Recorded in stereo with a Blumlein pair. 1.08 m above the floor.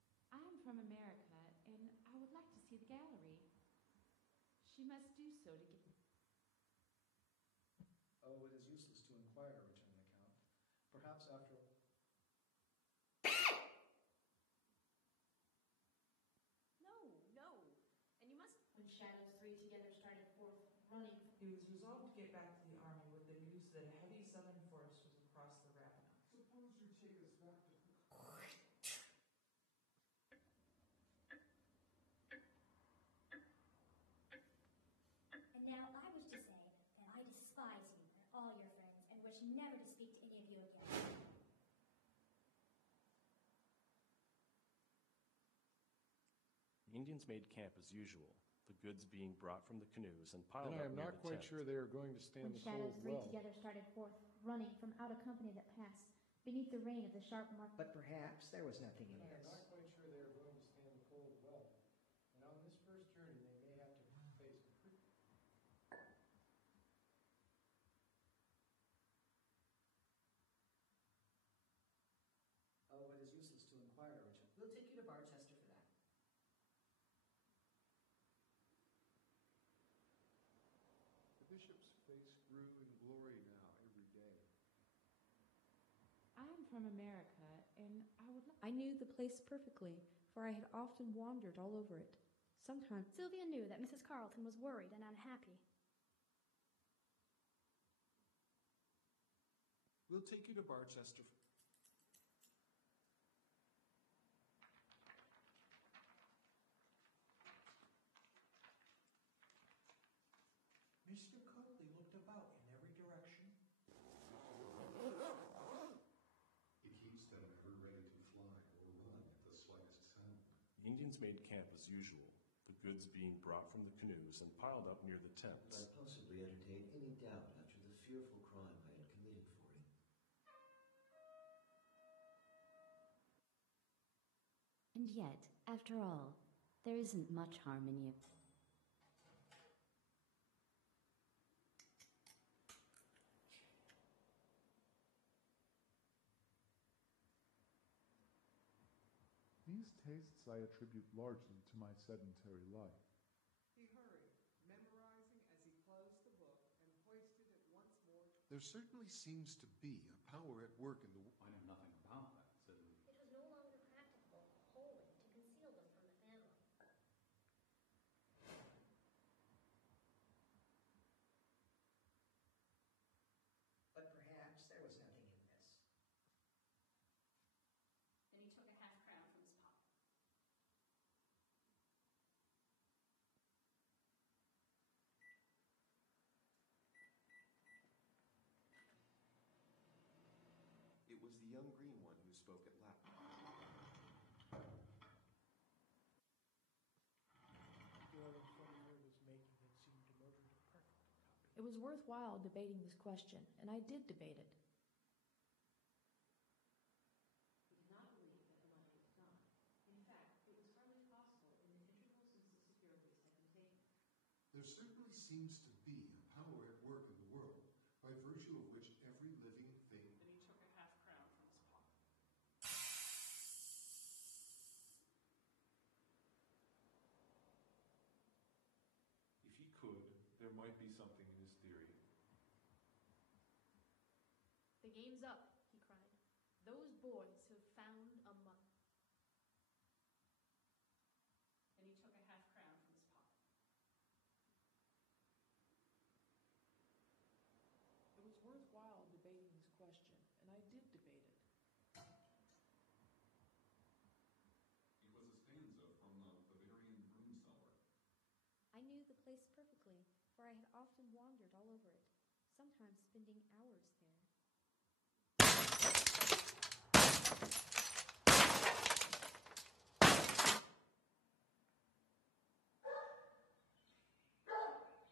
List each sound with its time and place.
0.3 s a woman speaking: 35° right, 1.3 m
5.9 s a whoosh: 40° left, 0.6 m
8.2 s a man speaking: 45° left, 2.5 m
13.2 s a drill: 35° left, 1.5 m
16.8 s a woman speaking: 20° right, 1.8 m
18.7 s a woman speaking: 60° left, 6.5 m
21.4 s a woman speaking: 25° left, 4.5 m
26.2 s a woman speaking: 35° left, 7 m
28.1 s throat clearing: straight ahead, 2.5 m
30.3 s ticking: 5° left, 0.9 m
35.5 s a woman speaking: 70° left, 1.4 m
40.8 s a whoosh: 60° right, 1.5 m
46.9 s a man speaking: 5° left, 0.5 m
50.6 s a man speaking: 5° right, 0.8 m
52.4 s a woman speaking: 5° right, 1.2 m
57.8 s a man speaking: 40° left, 0.9 m
59.1 s a man speaking: 15° left, 5 m
64.1 s a phone buzzing: 65° right, 2 m
65.9 s a clink: 40° right, 4 m
72.9 s a man speaking: 45° right, 3 m
74.6 s a man speaking: 10° left, 6.5 m
81.4 s a man speaking: 60° right, 0.7 m
86.4 s a woman speaking: 20° right, 0.9 m
88.6 s a woman speaking: 5° left, 0.7 m
93.1 s a woman speaking: straight ahead, 0.8 m
100.1 s a man speaking: 70° left, 0.6 m
101.4 s scissors: 10° right, 3.5 m
104.6 s a rattle: 60° right, 1.2 m
111.0 s a man speaking: 55° right, 3 m
113.9 s a zipper: 50° right, 0.6 m
116.8 s a man speaking: 65° right, 4 m
120.8 s a man speaking: 70° left, 0.6 m
125.6 s a man speaking: 50° left, 3.5 m
130.4 s a trumpet: 10° left, 6.5 m
134.9 s a woman speaking: 40° right, 0.6 m
138.2 s a microwave: 5° left, 6 m
141.8 s a pop: 25° right, 1.1 m
143.5 s whispering: 55° right, 2.5 m
149.7 s a man speaking: 25° left, 0.6 m
153.8 s a woman speaking: 50° right, 1.9 m
158.5 s a man speaking: 15° right, 1.0 m
161.4 s a man speaking: 45° left, 1.5 m
163.1 s a woman speaking: 15° right, 5 m
166.8 s a clink: 45° left, 4 m
168.3 s a whoosh: 50° left, 1.7 m
173.9 s a man speaking: 45° left, 4.5 m
178.3 s a woman speaking: 65° left, 2.5 m
185.1 s a microwave: 25° left, 2 m
191.1 s a man speaking: 25° left, 2 m
193.0 s a sliding door: 5° left, 2.5 m
198.0 s a man speaking: 45° left, 1.6 m
201.6 s a woman speaking: 15° left, 1.0 m
207.7 s a woman speaking: 50° left, 2.5 m
214.5 s a man speaking: 65° right, 2.5 m
220.2 s a woman speaking: 55° left, 2.5 m
222.6 s a hiss: 25° right, 4.5 m
229.4 s a man speaking: 55° right, 2 m
234.8 s a woman speaking: 30° left, 1.8 m
241.8 s a woman speaking: 30° left, 7 m
248.2 s a woman speaking: 15° right, 2 m
251.9 s a thud: 55° left, 7 m
255.0 s a man speaking: 40° left, 7 m
258.7 s a woman speaking: 15° left, 1.2 m
265.4 s breaking glass: 5° right, 0.5 m
272.8 s a dog barking: 50° left, 6 m